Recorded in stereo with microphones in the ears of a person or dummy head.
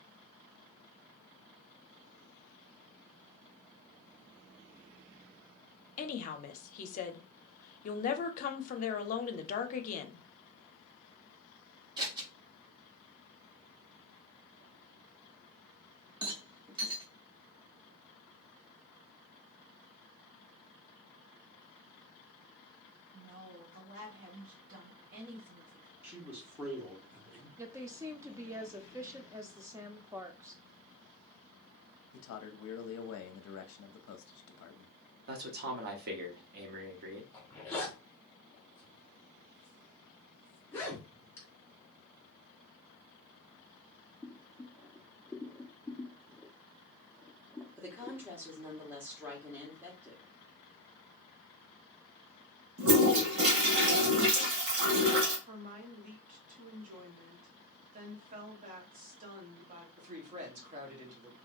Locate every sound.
6.0 s a woman speaking: 50° left (ahead or behind), 0.6 m
12.0 s scissors: 20° right (ahead or behind), 0.9 m
16.2 s a rattle: 25° right (ahead or behind), 0.5 m
23.1 s a woman speaking: 50° right (ahead or behind), 1.1 m
26.0 s a man speaking: 5° right (ahead or behind), 1.2 m
27.6 s a woman speaking: 10° right (ahead or behind), 0.5 m
32.1 s a man speaking: 80° left, 0.5 m
35.3 s a man speaking: 55° right (ahead or behind), 0.7 m
37.3 s a zipper: 20° left (ahead or behind), 1.0 m
44.2 s boiling: 5° left (ahead or behind), 0.6 m
47.8 s a woman speaking: 10° right (ahead or behind), 1.3 m
52.8 s a toilet flushing: 60° right (ahead or behind), 1.0 m
55.5 s a woman speaking: 45° right (ahead or behind), 0.8 m
60.0 s a woman speaking: 40° right (ahead or behind), 1.1 m